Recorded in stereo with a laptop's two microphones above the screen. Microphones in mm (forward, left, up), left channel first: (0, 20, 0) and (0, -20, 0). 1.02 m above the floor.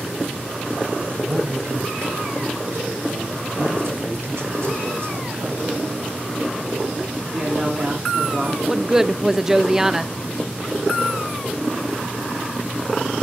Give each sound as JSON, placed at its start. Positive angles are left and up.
{"t": 1.1, "sound": "a man speaking", "side_deg": -70, "distance_m": 5.0}
{"t": 7.3, "sound": "a woman speaking", "side_deg": -30, "distance_m": 1.9}
{"t": 8.7, "sound": "a woman speaking", "side_deg": -10, "distance_m": 0.7}